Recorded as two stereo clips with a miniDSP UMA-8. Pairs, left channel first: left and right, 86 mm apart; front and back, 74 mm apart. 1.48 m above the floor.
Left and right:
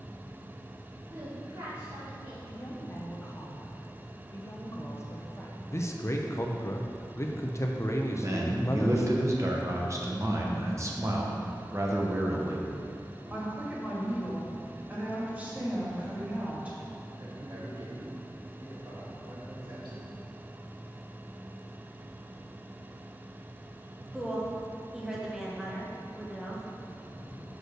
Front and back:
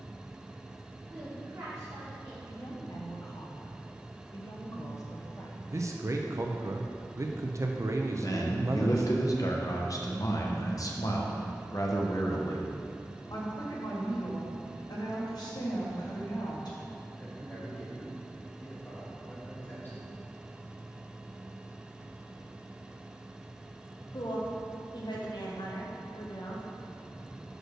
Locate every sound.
1.1 s a woman speaking: 125° right, 1.6 m
2.5 s a woman speaking: 35° left, 1.2 m
5.7 s a man speaking: 140° left, 0.6 m
8.2 s a man speaking: 40° right, 1.0 m
13.3 s a woman speaking: 20° right, 2.5 m
17.2 s a man speaking: 60° right, 2.5 m
24.1 s a woman speaking: 5° right, 1.1 m